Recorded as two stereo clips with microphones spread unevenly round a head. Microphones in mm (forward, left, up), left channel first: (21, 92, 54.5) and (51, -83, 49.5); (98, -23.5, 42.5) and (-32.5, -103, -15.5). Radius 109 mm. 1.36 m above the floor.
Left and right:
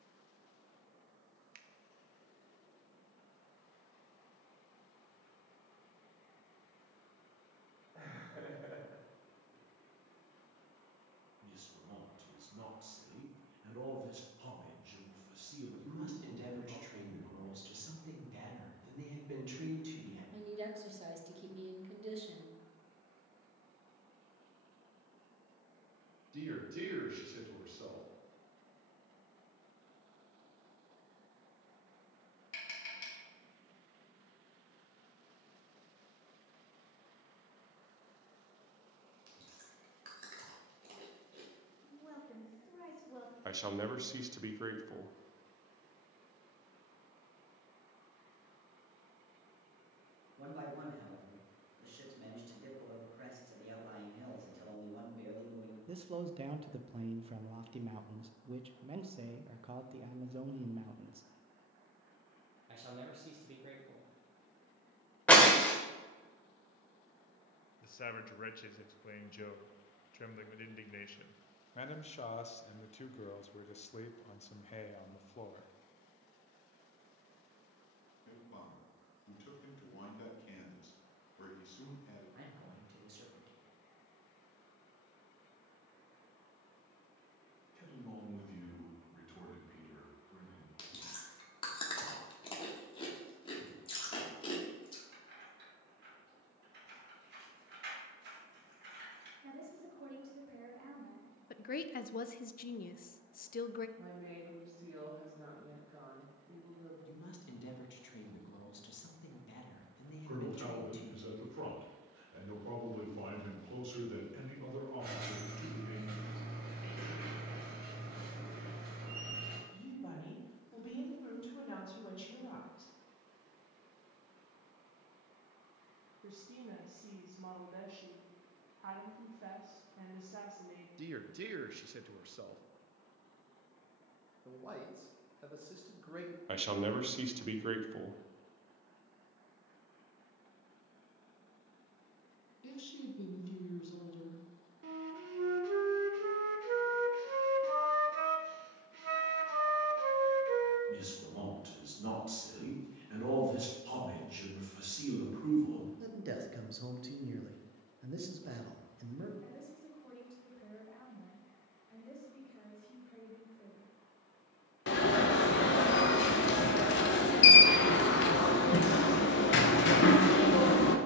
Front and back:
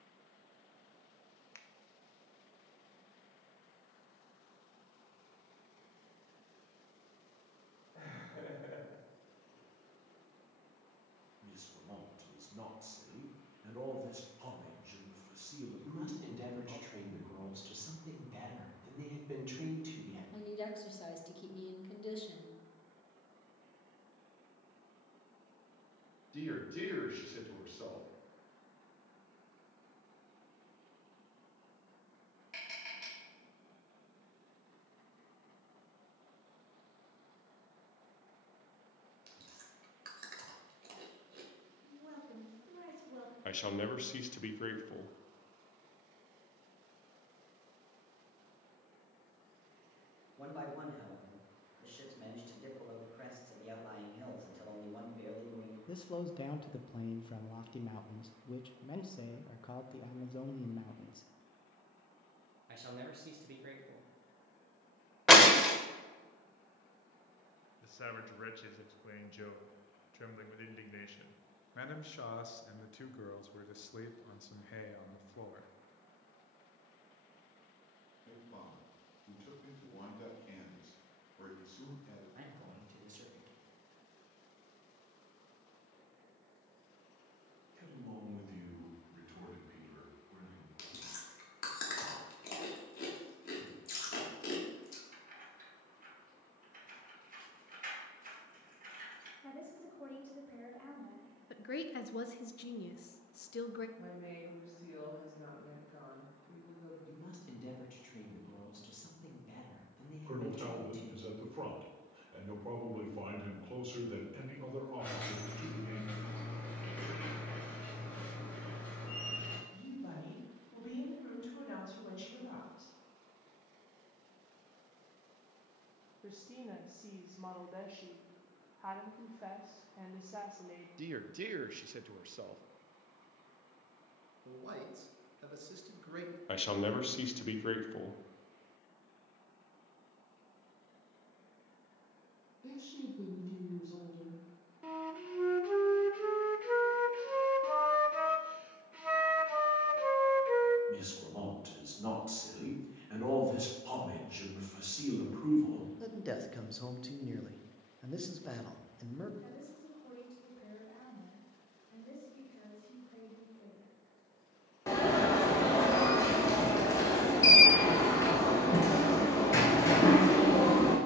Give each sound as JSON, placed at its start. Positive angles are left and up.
{"t": 1.6, "sound": "a finger snap", "azimuth_deg": -40, "distance_m": 0.8}
{"t": 7.9, "sound": "laughter", "azimuth_deg": -5, "distance_m": 4.0}
{"t": 11.4, "sound": "a man speaking", "azimuth_deg": -80, "distance_m": 1.3}
{"t": 15.8, "sound": "a woman speaking", "azimuth_deg": -75, "distance_m": 3.5}
{"t": 20.3, "sound": "a woman speaking", "azimuth_deg": -25, "distance_m": 1.8}
{"t": 26.3, "sound": "a man speaking", "azimuth_deg": -45, "distance_m": 3.0}
{"t": 32.5, "sound": "tapping", "azimuth_deg": 120, "distance_m": 2.5}
{"t": 39.3, "sound": "chewing", "azimuth_deg": -125, "distance_m": 1.9}
{"t": 41.8, "sound": "a woman speaking", "azimuth_deg": -170, "distance_m": 1.9}
{"t": 43.5, "sound": "a man speaking", "azimuth_deg": -10, "distance_m": 0.8}
{"t": 50.4, "sound": "a man speaking", "azimuth_deg": -55, "distance_m": 4.0}
{"t": 55.9, "sound": "a man speaking", "azimuth_deg": -40, "distance_m": 0.6}
{"t": 62.7, "sound": "a man speaking", "azimuth_deg": -140, "distance_m": 0.8}
{"t": 65.3, "sound": "breaking glass", "azimuth_deg": 35, "distance_m": 1.1}
{"t": 67.8, "sound": "a man speaking", "azimuth_deg": 65, "distance_m": 0.7}
{"t": 71.8, "sound": "a man speaking", "azimuth_deg": 45, "distance_m": 0.7}
{"t": 78.3, "sound": "a man speaking", "azimuth_deg": 85, "distance_m": 2.0}
{"t": 82.3, "sound": "a man speaking", "azimuth_deg": -120, "distance_m": 2.0}
{"t": 87.8, "sound": "a man speaking", "azimuth_deg": -175, "distance_m": 2.5}
{"t": 90.8, "sound": "chewing", "azimuth_deg": 40, "distance_m": 1.9}
{"t": 95.1, "sound": "keys jangling", "azimuth_deg": -115, "distance_m": 3.0}
{"t": 99.4, "sound": "a woman speaking", "azimuth_deg": -50, "distance_m": 2.5}
{"t": 101.5, "sound": "a woman speaking", "azimuth_deg": 60, "distance_m": 0.5}
{"t": 104.0, "sound": "a woman speaking", "azimuth_deg": -10, "distance_m": 4.0}
{"t": 107.0, "sound": "a woman speaking", "azimuth_deg": 85, "distance_m": 1.5}
{"t": 110.3, "sound": "a man speaking", "azimuth_deg": -90, "distance_m": 3.5}
{"t": 115.0, "sound": "a squeak", "azimuth_deg": -45, "distance_m": 2.0}
{"t": 119.7, "sound": "a woman speaking", "azimuth_deg": 40, "distance_m": 3.0}
{"t": 126.2, "sound": "a woman speaking", "azimuth_deg": -70, "distance_m": 0.9}
{"t": 131.0, "sound": "a man speaking", "azimuth_deg": -120, "distance_m": 0.6}
{"t": 134.4, "sound": "a man speaking", "azimuth_deg": -160, "distance_m": 1.1}
{"t": 136.5, "sound": "a man speaking", "azimuth_deg": -30, "distance_m": 0.9}
{"t": 142.6, "sound": "a woman speaking", "azimuth_deg": 110, "distance_m": 1.4}
{"t": 144.8, "sound": "a flute", "azimuth_deg": -60, "distance_m": 0.9}
{"t": 150.9, "sound": "a man speaking", "azimuth_deg": -75, "distance_m": 4.0}
{"t": 156.0, "sound": "a man speaking", "azimuth_deg": -60, "distance_m": 1.2}
{"t": 159.4, "sound": "a woman speaking", "azimuth_deg": 15, "distance_m": 3.5}
{"t": 164.9, "sound": "an alarm", "azimuth_deg": 90, "distance_m": 0.7}